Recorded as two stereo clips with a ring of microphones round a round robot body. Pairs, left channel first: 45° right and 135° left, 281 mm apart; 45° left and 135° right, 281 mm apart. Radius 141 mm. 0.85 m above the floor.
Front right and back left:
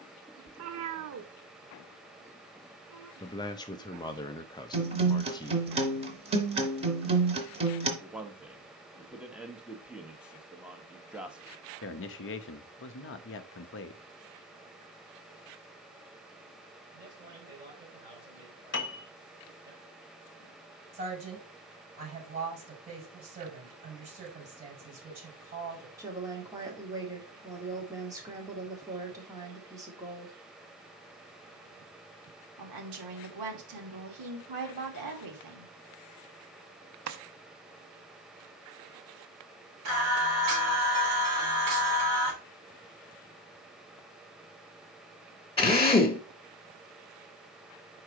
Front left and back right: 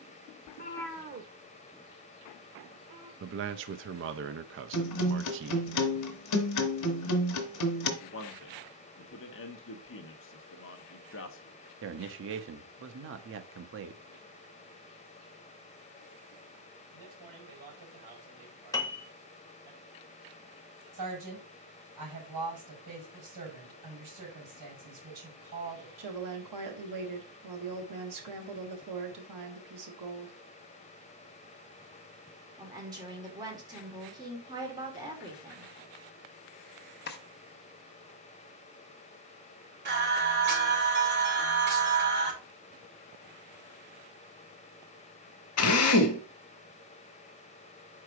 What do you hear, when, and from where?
0.5 s a cat meowing: 90° left, 0.8 m; by 3.1 s 145° right, 3 m
3.2 s a man speaking: 115° right, 0.5 m
4.7 s a guitar: 65° left, 1.2 m
8.0 s a man speaking: 50° left, 0.9 m
11.8 s a man speaking: 90° right, 0.7 m
16.9 s a man speaking: 150° right, 3.5 m
18.7 s a piano: 25° right, 1.0 m
20.9 s a woman speaking: 160° right, 4.5 m
26.0 s a woman speaking: 145° right, 2 m
32.6 s a woman speaking: 150° left, 1.9 m
37.1 s a drawer: 105° left, 0.8 m
39.9 s singing: 170° left, 3.5 m
45.6 s a drill: 25° left, 1.4 m